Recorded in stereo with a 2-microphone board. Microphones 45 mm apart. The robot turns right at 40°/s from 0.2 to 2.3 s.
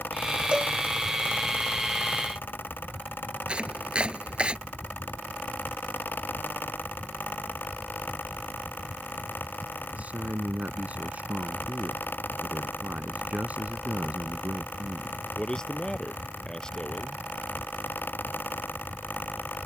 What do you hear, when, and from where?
0.5 s a cowbell: 25° right (ahead or behind); by 0.7 s 20° right (ahead or behind)
3.5 s chopping: 25° right (ahead or behind)
9.9 s a man speaking: 40° right (ahead or behind)
15.3 s a man speaking: 20° left (ahead or behind)